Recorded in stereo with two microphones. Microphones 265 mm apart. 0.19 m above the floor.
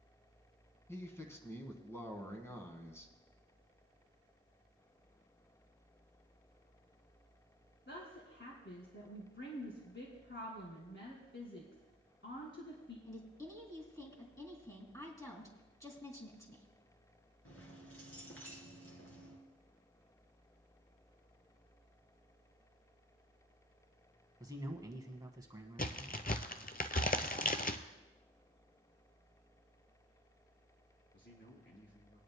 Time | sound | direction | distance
0.9 | a man speaking | 10° left (ahead or behind) | 1.5 m
7.9 | a woman speaking | 45° left (ahead or behind) | 1.8 m
13.1 | a woman speaking | 15° left (ahead or behind) | 2.5 m
17.4 | keys jangling | 60° left (ahead or behind) | 2 m
24.4 | a man speaking | 15° right (ahead or behind) | 1.1 m
25.8 | a crack | 35° left (ahead or behind) | 0.7 m
31.1 | a man speaking | 50° left (ahead or behind) | 3.5 m